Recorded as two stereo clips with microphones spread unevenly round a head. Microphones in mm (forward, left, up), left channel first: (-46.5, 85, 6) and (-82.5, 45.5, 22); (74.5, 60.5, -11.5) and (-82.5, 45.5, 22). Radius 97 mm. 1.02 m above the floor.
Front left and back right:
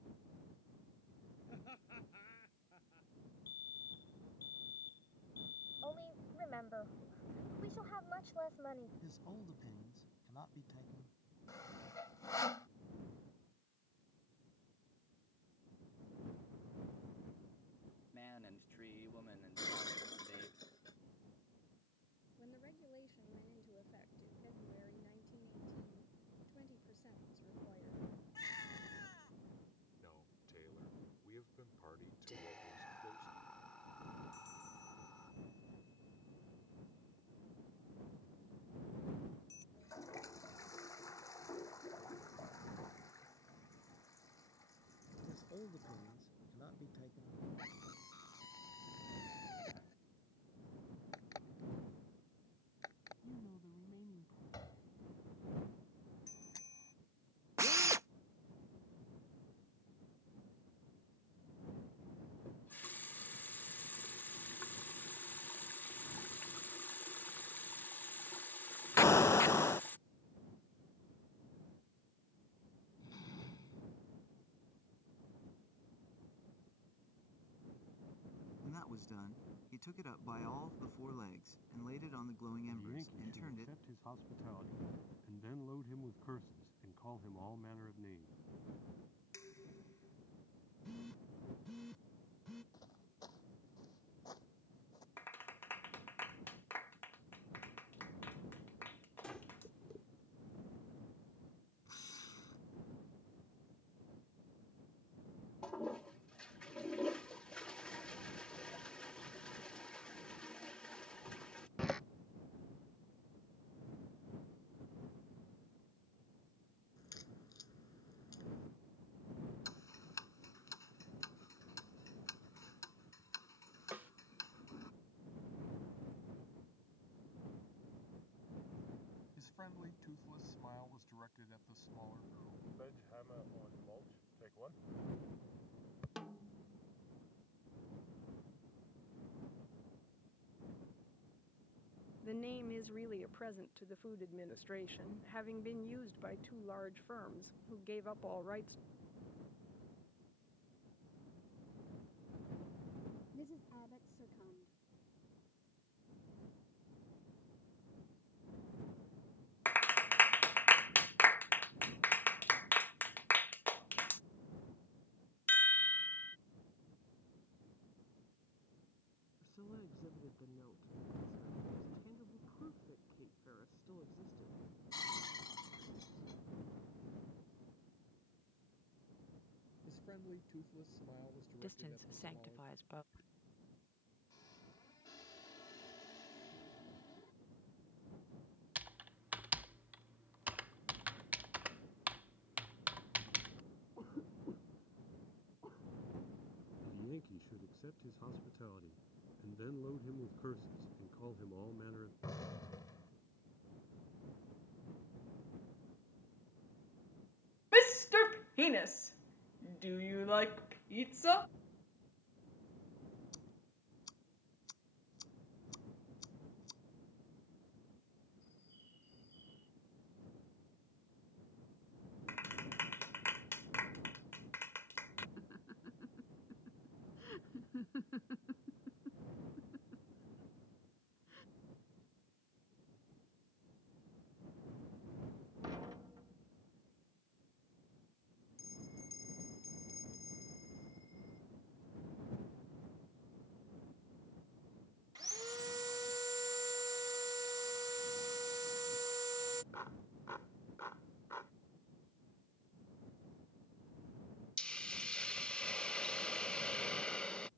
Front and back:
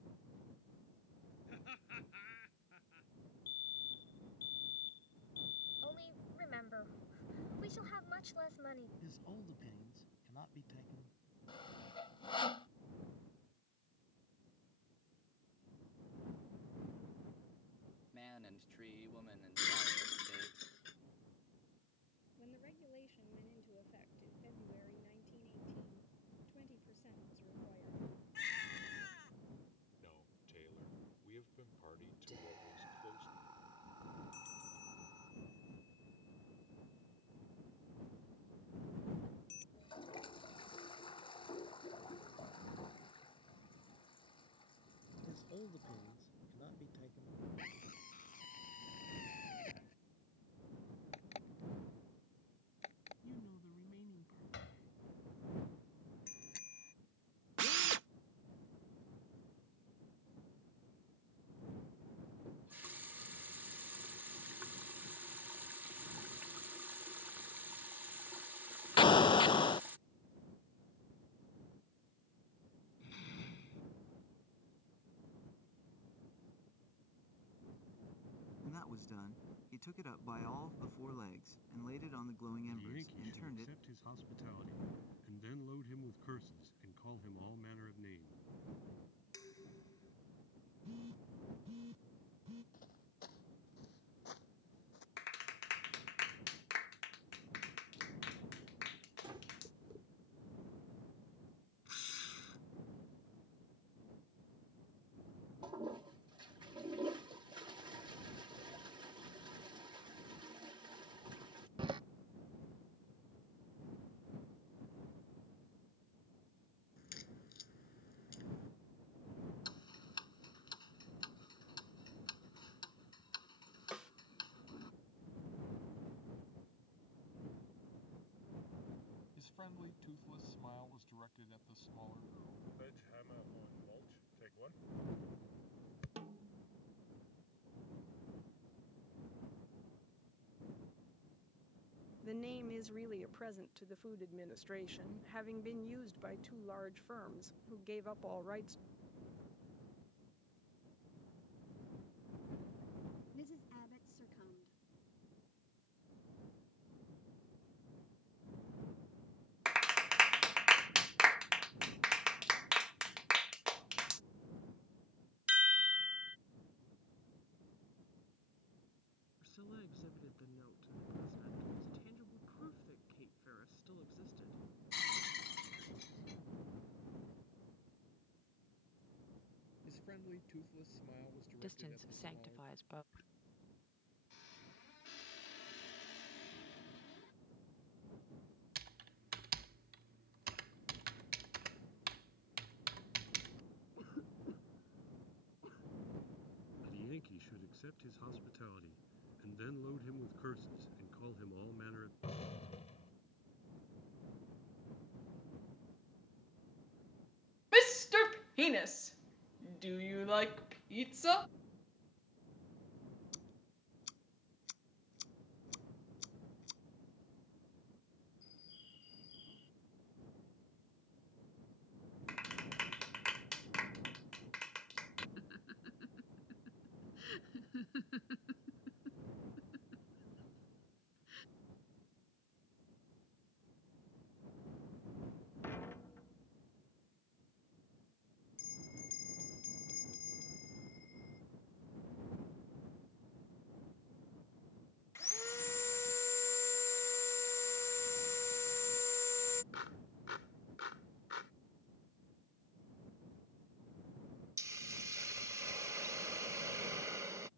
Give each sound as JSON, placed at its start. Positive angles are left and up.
{"t": 1.5, "sound": "laughter", "azimuth_deg": 0}
{"t": 3.5, "sound": "a fire alarm", "azimuth_deg": 30}
{"t": 5.8, "sound": "a woman speaking", "azimuth_deg": -30}
{"t": 9.0, "sound": "a man speaking", "azimuth_deg": 40}
{"t": 11.5, "sound": "sawing", "azimuth_deg": 70}
{"t": 18.1, "sound": "a man speaking", "azimuth_deg": 90}
{"t": 19.6, "sound": "breaking glass", "azimuth_deg": -15}
{"t": 22.4, "sound": "a woman speaking", "azimuth_deg": 50}
{"t": 28.4, "sound": "a baby crying", "azimuth_deg": 15}
{"t": 30.0, "sound": "a man speaking", "azimuth_deg": 50}
{"t": 32.3, "sound": "whispering", "azimuth_deg": 120}
{"t": 34.3, "sound": "a bell", "azimuth_deg": 5}
{"t": 39.7, "sound": "a toilet flushing", "azimuth_deg": 65}
{"t": 45.3, "sound": "a man speaking", "azimuth_deg": 50}
{"t": 47.6, "sound": "a scream", "azimuth_deg": 45}
{"t": 51.1, "sound": "an alarm clock", "azimuth_deg": 55}
{"t": 53.2, "sound": "a woman speaking", "azimuth_deg": 10}
{"t": 54.5, "sound": "a door slam", "azimuth_deg": 5}
{"t": 56.3, "sound": "a bicycle bell", "azimuth_deg": 30}
{"t": 57.6, "sound": "a drill", "azimuth_deg": -170}
{"t": 62.5, "sound": "a running tap", "azimuth_deg": 110}
{"t": 69.0, "sound": "an explosion", "azimuth_deg": 60}
{"t": 73.0, "sound": "a door slam", "azimuth_deg": 15}
{"t": 78.6, "sound": "a man speaking", "azimuth_deg": 80}
{"t": 82.7, "sound": "a man speaking", "azimuth_deg": -30}
{"t": 89.3, "sound": "dishes clattering", "azimuth_deg": 75}
{"t": 90.8, "sound": "a phone buzzing", "azimuth_deg": 135}
{"t": 92.7, "sound": "footsteps", "azimuth_deg": 45}
{"t": 95.2, "sound": "a clap", "azimuth_deg": -20}
{"t": 99.2, "sound": "breathing", "azimuth_deg": 125}
{"t": 101.8, "sound": "a drill", "azimuth_deg": -10}
{"t": 105.6, "sound": "a toilet flushing", "azimuth_deg": 125}
{"t": 111.8, "sound": "a door slam", "azimuth_deg": 120}
{"t": 117.0, "sound": "a crack", "azimuth_deg": 35}
{"t": 119.7, "sound": "ticking", "azimuth_deg": 70}
{"t": 123.9, "sound": "a snare drum", "azimuth_deg": -70}
{"t": 129.4, "sound": "a man speaking", "azimuth_deg": 60}
{"t": 132.8, "sound": "hammering", "azimuth_deg": -35}
{"t": 136.2, "sound": "a snare drum", "azimuth_deg": 160}
{"t": 142.2, "sound": "a woman speaking", "azimuth_deg": 95}
{"t": 153.3, "sound": "a woman speaking", "azimuth_deg": -10}
{"t": 159.7, "sound": "a clap", "azimuth_deg": 95}
{"t": 165.5, "sound": "a chime", "azimuth_deg": 110}
{"t": 169.4, "sound": "a woman speaking", "azimuth_deg": -20}
{"t": 174.9, "sound": "breaking glass", "azimuth_deg": 25}
{"t": 179.9, "sound": "a man speaking", "azimuth_deg": 30}
{"t": 181.6, "sound": "a woman speaking", "azimuth_deg": 80}
{"t": 183.1, "sound": "a squeak", "azimuth_deg": 10}
{"t": 188.8, "sound": "typing on a keyboard", "azimuth_deg": 160}
{"t": 194.0, "sound": "a cough", "azimuth_deg": -25}
{"t": 196.8, "sound": "a man speaking", "azimuth_deg": -5}
{"t": 202.2, "sound": "an explosion", "azimuth_deg": 60}
{"t": 207.7, "sound": "a shout", "azimuth_deg": 90}
{"t": 213.3, "sound": "ticking", "azimuth_deg": 15}
{"t": 218.4, "sound": "a bird", "azimuth_deg": -30}
{"t": 222.3, "sound": "a clap", "azimuth_deg": 90}
{"t": 225.4, "sound": "laughter", "azimuth_deg": -30}
{"t": 235.6, "sound": "dishes clattering", "azimuth_deg": -75}
{"t": 238.6, "sound": "a bell", "azimuth_deg": 0}
{"t": 245.2, "sound": "sawing", "azimuth_deg": -70}
{"t": 249.7, "sound": "a clap", "azimuth_deg": -25}
{"t": 254.6, "sound": "a hiss", "azimuth_deg": 110}